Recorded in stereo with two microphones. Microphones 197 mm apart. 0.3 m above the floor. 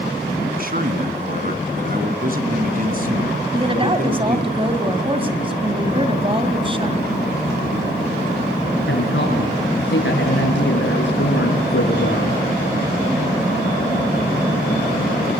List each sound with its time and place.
0.5 s a man speaking: 50° right (ahead or behind), 2 m
3.5 s a woman speaking: 30° right (ahead or behind), 2.5 m
8.9 s a woman speaking: 70° left (ahead or behind), 5 m